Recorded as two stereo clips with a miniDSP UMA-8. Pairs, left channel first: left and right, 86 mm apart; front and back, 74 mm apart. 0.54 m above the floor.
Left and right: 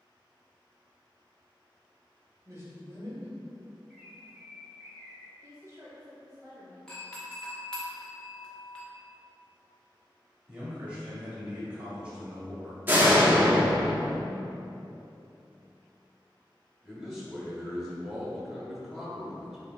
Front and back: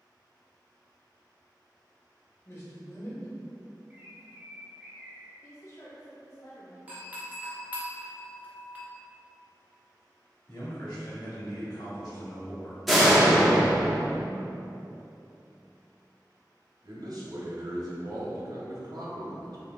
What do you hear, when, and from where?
2.5 s a man speaking: 40° right, 1.6 m
3.9 s a bird: 170° right, 1.2 m
5.4 s a woman speaking: 40° right, 1.8 m
6.9 s a doorbell: 155° left, 1.1 m
10.5 s a man speaking: 15° right, 2.0 m
12.9 s a door slam: 90° right, 0.8 m
16.8 s a man speaking: straight behind, 1.4 m